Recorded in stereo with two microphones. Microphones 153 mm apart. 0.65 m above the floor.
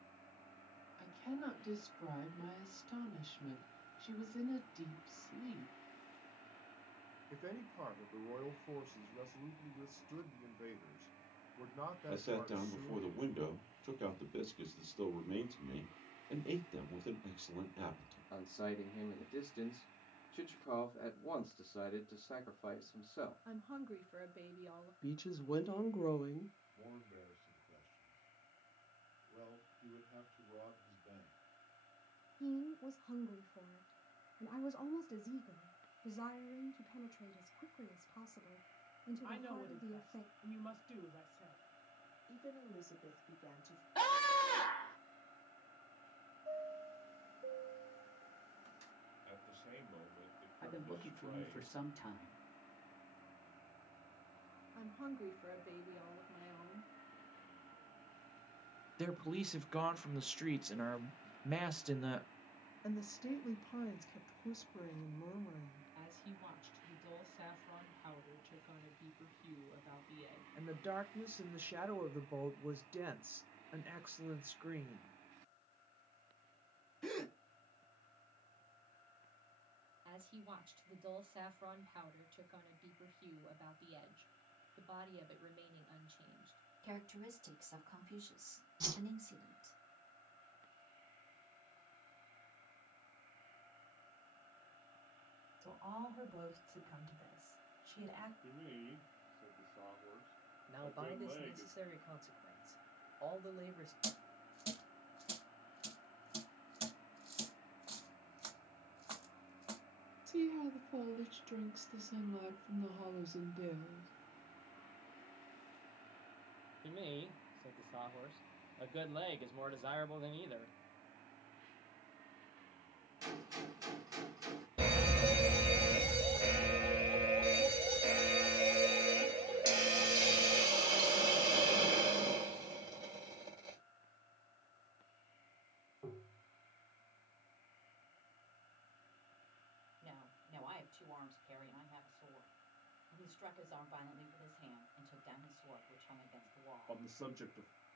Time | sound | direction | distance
1.0 | a woman speaking | 5° left (ahead or behind) | 2.5 m
7.3 | a man speaking | 20° right (ahead or behind) | 0.6 m
12.1 | a man speaking | 35° right (ahead or behind) | 1.1 m
18.3 | a man speaking | 30° left (ahead or behind) | 0.8 m
23.4 | a woman speaking | 15° right (ahead or behind) | 0.6 m
25.0 | a woman speaking | 25° left (ahead or behind) | 0.5 m
26.7 | a man speaking | 50° right (ahead or behind) | 1.4 m
32.4 | a woman speaking | 25° left (ahead or behind) | 0.6 m
39.2 | a woman speaking | 5° right (ahead or behind) | 0.9 m
42.3 | a woman speaking | 15° left (ahead or behind) | 1.7 m
44.0 | a scream | 30° left (ahead or behind) | 0.6 m
46.5 | a chime | 45° right (ahead or behind) | 1.4 m
49.2 | a man speaking | 55° right (ahead or behind) | 1.3 m
50.6 | a man speaking | 20° left (ahead or behind) | 2 m
54.8 | a woman speaking | 15° right (ahead or behind) | 0.9 m
59.0 | a man speaking | 5° right (ahead or behind) | 0.5 m
62.8 | a woman speaking | 20° left (ahead or behind) | 0.6 m
66.0 | a woman speaking | 35° right (ahead or behind) | 1.9 m
70.5 | a woman speaking | 15° right (ahead or behind) | 0.5 m
77.0 | a gasp | 5° left (ahead or behind) | 1.1 m
80.0 | a woman speaking | 35° right (ahead or behind) | 1.2 m
86.8 | a woman speaking | 20° right (ahead or behind) | 2.5 m
88.8 | a whoosh | 25° right (ahead or behind) | 0.8 m
95.6 | a woman speaking | 20° right (ahead or behind) | 2.5 m
98.4 | a man speaking | 10° right (ahead or behind) | 0.8 m
100.7 | a man speaking | 20° right (ahead or behind) | 0.9 m
104.0 | a dropped coin | 40° right (ahead or behind) | 0.9 m
110.3 | a woman speaking | 45° right (ahead or behind) | 1.0 m
116.8 | a man speaking | 35° right (ahead or behind) | 0.6 m
123.2 | a gunshot | 25° right (ahead or behind) | 0.6 m
124.8 | a fire alarm | 30° right (ahead or behind) | 1.8 m
129.7 | a hiss | 25° right (ahead or behind) | 1.9 m
136.0 | tapping | 5° left (ahead or behind) | 1.6 m
140.0 | a woman speaking | 45° right (ahead or behind) | 1.5 m
146.9 | a man speaking | 20° right (ahead or behind) | 1.1 m